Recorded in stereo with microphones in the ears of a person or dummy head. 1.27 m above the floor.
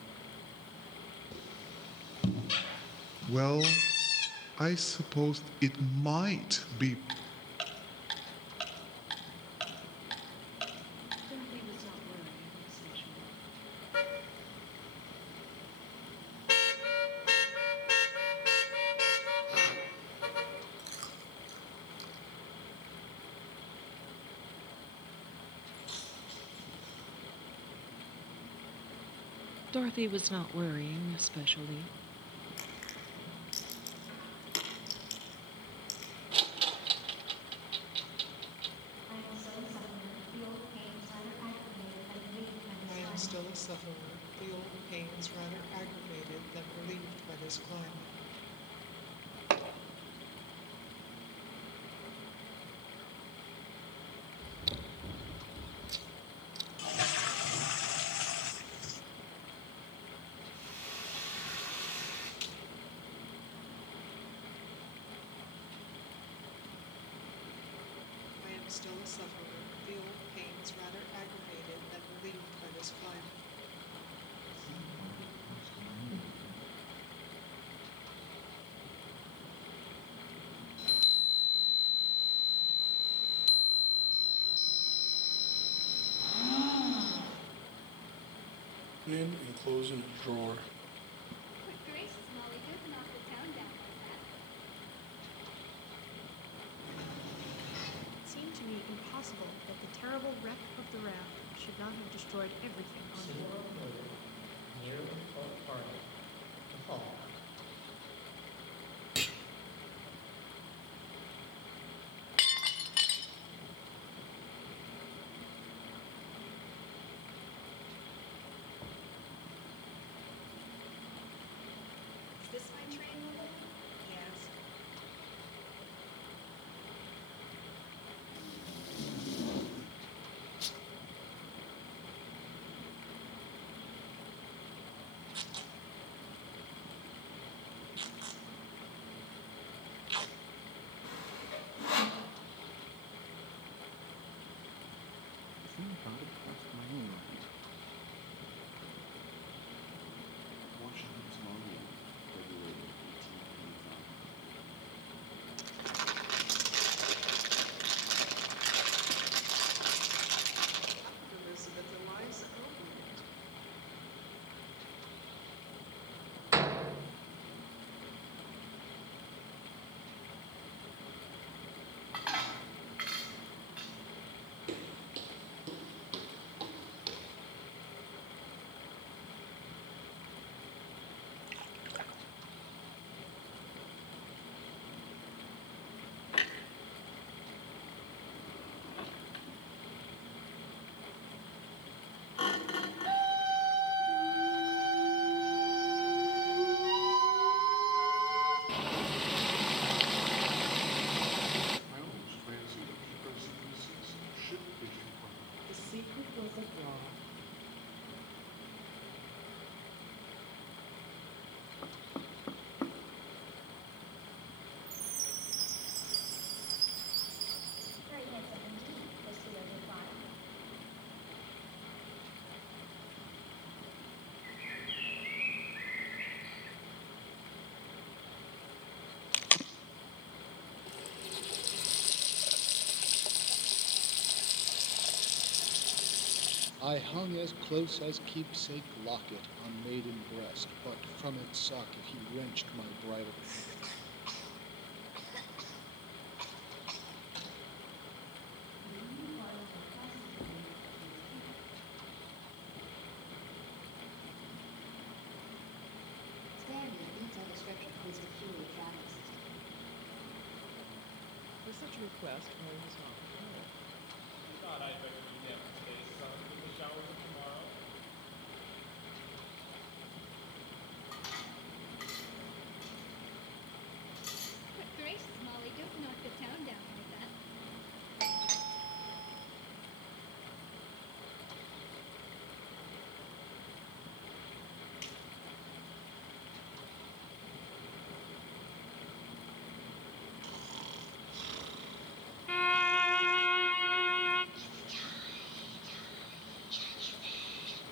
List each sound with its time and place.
1.3 s a squeak: 30° left (ahead or behind), 6 m
3.3 s a man speaking: centre (ahead or behind), 1.0 m
7.1 s ticking: 5° left (ahead or behind), 6 m
11.3 s a woman speaking: 5° left (ahead or behind), 3 m
13.9 s a car horn: 75° left (ahead or behind), 3 m
20.8 s chewing: 25° right (ahead or behind), 1.2 m
25.7 s keys jangling: 30° left (ahead or behind), 4 m
29.7 s a woman speaking: 5° right (ahead or behind), 0.6 m
32.6 s crushing: 65° left (ahead or behind), 5 m
36.3 s a rattle: 35° right (ahead or behind), 1.8 m
39.0 s a woman speaking: 10° left (ahead or behind), 10 m
42.8 s a woman speaking: 35° left (ahead or behind), 4.5 m
49.5 s hammering: 50° right (ahead or behind), 1.4 m
54.4 s chewing: 20° right (ahead or behind), 2.5 m
56.8 s a toilet flushing: 60° left (ahead or behind), 0.8 m
60.5 s frying: 15° left (ahead or behind), 4 m
62.4 s a snare drum: 60° left (ahead or behind), 7 m
68.4 s a woman speaking: 45° left (ahead or behind), 4 m
74.5 s a man speaking: 65° left (ahead or behind), 9.5 m
80.8 s a chime: 75° left (ahead or behind), 3.5 m
86.2 s a blender: 25° left (ahead or behind), 7.5 m
89.1 s a drawer: 40° right (ahead or behind), 0.6 m
91.6 s a woman speaking: 40° left (ahead or behind), 3.5 m
96.8 s a sliding door: 75° left (ahead or behind), 8.5 m
98.2 s a woman speaking: 65° left (ahead or behind), 1.4 m
103.1 s a man speaking: 30° left (ahead or behind), 6.5 m
109.2 s a clunk: 5° right (ahead or behind), 1.5 m
112.4 s breaking glass: 35° left (ahead or behind), 1.3 m
118.8 s a thud: 15° left (ahead or behind), 2.5 m
122.4 s a woman speaking: 45° left (ahead or behind), 7 m
128.3 s tape being pulled: 55° left (ahead or behind), 1.4 m
135.3 s tearing paper: 20° right (ahead or behind), 0.8 m
141.0 s sawing: 60° left (ahead or behind), 2.5 m
145.6 s a man speaking: 50° right (ahead or behind), 0.6 m
150.8 s a man speaking: 30° left (ahead or behind), 2.5 m
155.6 s crumpling: 75° right (ahead or behind), 3.5 m
161.0 s a woman speaking: 55° right (ahead or behind), 3.5 m
166.5 s a door slam: 20° right (ahead or behind), 0.6 m
172.1 s dishes clattering: 5° right (ahead or behind), 5.5 m
174.7 s footsteps: 45° right (ahead or behind), 2 m; by 177.4 s 35° right (ahead or behind), 3 m
181.5 s dripping: 35° right (ahead or behind), 0.9 m
186.3 s a clunk: 30° left (ahead or behind), 1.8 m
193.1 s a scream: 15° right (ahead or behind), 3 m
198.7 s boiling: centre (ahead or behind), 1.2 m
201.9 s a man speaking: 15° right (ahead or behind), 3 m
205.7 s a woman speaking: 40° right (ahead or behind), 4 m
211.8 s knocking: 15° left (ahead or behind), 1.3 m
214.9 s a chime: 70° right (ahead or behind), 1.4 m
218.1 s a woman speaking: 15° right (ahead or behind), 6.5 m
224.4 s a bird: 5° left (ahead or behind), 1.3 m
229.3 s tape being pulled: 10° left (ahead or behind), 0.6 m
230.9 s a running tap: 35° left (ahead or behind), 0.9 m
236.8 s a man speaking: 30° right (ahead or behind), 1.1 m
243.4 s a cough: 10° right (ahead or behind), 6 m
247.1 s a microwave: 35° left (ahead or behind), 7 m
248.8 s a woman speaking: 35° left (ahead or behind), 8.5 m
250.4 s a thud: 30° left (ahead or behind), 0.6 m
256.6 s a woman speaking: 20° right (ahead or behind), 3.5 m
261.6 s a woman speaking: 35° right (ahead or behind), 0.9 m
264.4 s a man speaking: 30° left (ahead or behind), 6.5 m
271.1 s dishes clattering: 75° left (ahead or behind), 7 m
274.8 s a woman speaking: 35° left (ahead or behind), 1.5 m
278.2 s a doorbell: 50° right (ahead or behind), 1.8 m
285.0 s a snare drum: 45° left (ahead or behind), 3 m
290.4 s snoring: 60° right (ahead or behind), 1.5 m
292.5 s a violin: 5° left (ahead or behind), 0.8 m
294.6 s whispering: centre (ahead or behind), 5.5 m